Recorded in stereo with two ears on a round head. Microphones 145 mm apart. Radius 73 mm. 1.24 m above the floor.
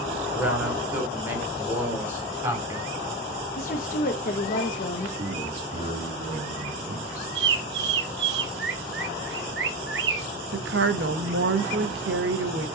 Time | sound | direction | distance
0.3 | a man speaking | 10° right (ahead or behind) | 4.5 m
3.6 | a woman speaking | 55° left (ahead or behind) | 0.9 m
5.2 | a man speaking | 45° right (ahead or behind) | 4 m
7.3 | a bird | 75° right (ahead or behind) | 1.3 m
10.5 | a woman speaking | 80° right | 1.3 m